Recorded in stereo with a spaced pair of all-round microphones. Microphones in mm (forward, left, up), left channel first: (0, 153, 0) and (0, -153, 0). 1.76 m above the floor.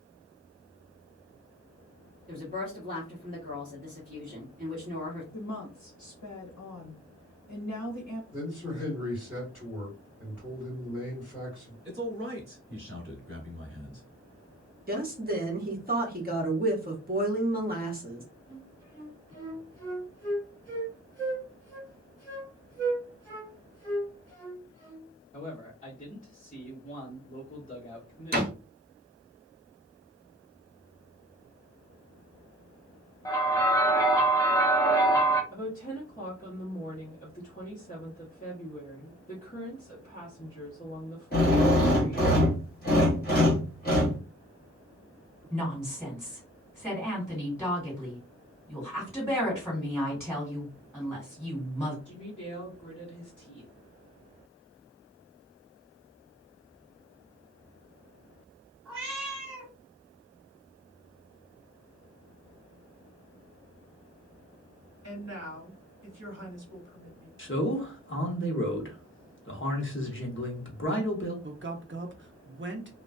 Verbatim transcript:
There was a burst of laughter from the girls at this effusion, in which Nora heard. The months sped on, and now the amp. Then Sir Henry set to work and told him the main facts. It's all right, he shouted, grabbing my hand. Just then he thought he got a whiff of boiling molasses. However, I didn't see one local dugout committee. About ten o'clock on the morning of the twenty-seventh of February, the currents of passengers along the floor. Nonsense, said Anthony doggedly. You'll have to bear it from me, I tell you, unless you mother. Jimmy Dale gritted his teeth. And now, if your highness will permit me. So, on they rode, the harnesses jingling, the bridle bell, gub gub, went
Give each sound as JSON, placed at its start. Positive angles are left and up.
{"t": 2.3, "sound": "a woman speaking", "side_deg": -25, "distance_m": 1.0}
{"t": 5.3, "sound": "a woman speaking", "side_deg": 85, "distance_m": 0.7}
{"t": 8.3, "sound": "a man speaking", "side_deg": -5, "distance_m": 1.3}
{"t": 11.8, "sound": "a man speaking", "side_deg": -35, "distance_m": 0.7}
{"t": 14.9, "sound": "a woman speaking", "side_deg": -30, "distance_m": 0.7}
{"t": 18.5, "sound": "a flute", "side_deg": -35, "distance_m": 1.9}
{"t": 25.3, "sound": "a man speaking", "side_deg": 25, "distance_m": 1.1}
{"t": 28.3, "sound": "a door slam", "side_deg": -30, "distance_m": 0.6}
{"t": 33.2, "sound": "a bell", "side_deg": 10, "distance_m": 0.5}
{"t": 35.5, "sound": "a woman speaking", "side_deg": 25, "distance_m": 0.9}
{"t": 41.3, "sound": "a drill", "side_deg": 30, "distance_m": 1.3}
{"t": 45.5, "sound": "a woman speaking", "side_deg": 10, "distance_m": 1.8}
{"t": 52.0, "sound": "a woman speaking", "side_deg": 35, "distance_m": 0.8}
{"t": 58.9, "sound": "a cat meowing", "side_deg": -5, "distance_m": 2.0}
{"t": 65.0, "sound": "a woman speaking", "side_deg": -60, "distance_m": 1.0}
{"t": 67.4, "sound": "a man speaking", "side_deg": 40, "distance_m": 0.8}
{"t": 71.4, "sound": "a man speaking", "side_deg": -40, "distance_m": 0.5}